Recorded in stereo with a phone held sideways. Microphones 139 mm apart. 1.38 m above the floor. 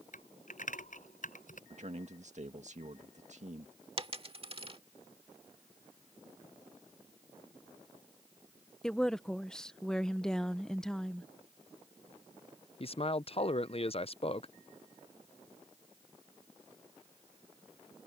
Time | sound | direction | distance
0.1 | typing on a keyboard | 70° left (ahead or behind) | ?
1.7 | a man speaking | 55° right (ahead or behind) | ?
4.0 | a dropped coin | 45° right (ahead or behind) | ?
8.8 | a woman speaking | 5° left (ahead or behind) | ?
12.8 | a man speaking | 45° left (ahead or behind) | ?